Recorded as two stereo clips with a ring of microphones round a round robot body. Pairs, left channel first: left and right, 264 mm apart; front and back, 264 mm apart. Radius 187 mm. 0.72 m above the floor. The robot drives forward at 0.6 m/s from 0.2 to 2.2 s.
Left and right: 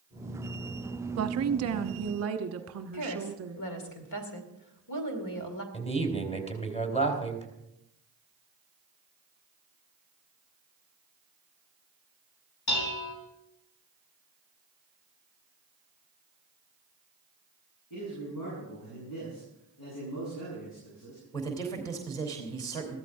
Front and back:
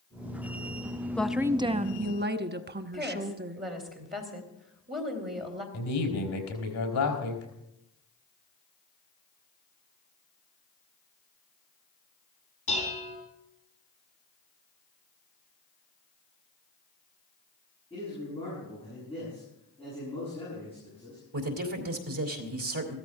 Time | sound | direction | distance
1.2 | a woman speaking | 85° right | 0.8 m
2.9 | a woman speaking | 115° left | 2.5 m
5.7 | a woman speaking | 25° left | 4 m
12.7 | dishes clattering | 75° left | 3.5 m
17.9 | a man speaking | 85° left | 8 m
21.3 | a man speaking | 170° left | 2.5 m